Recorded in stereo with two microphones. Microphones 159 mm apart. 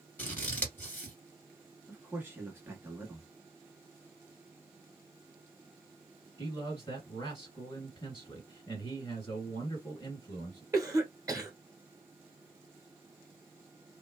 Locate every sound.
0.2 s scissors: 10° left (ahead or behind), 1.7 m
1.9 s a man speaking: 15° right (ahead or behind), 1.1 m
6.4 s a man speaking: 20° left (ahead or behind), 2 m
10.7 s a cough: 20° right (ahead or behind), 1.2 m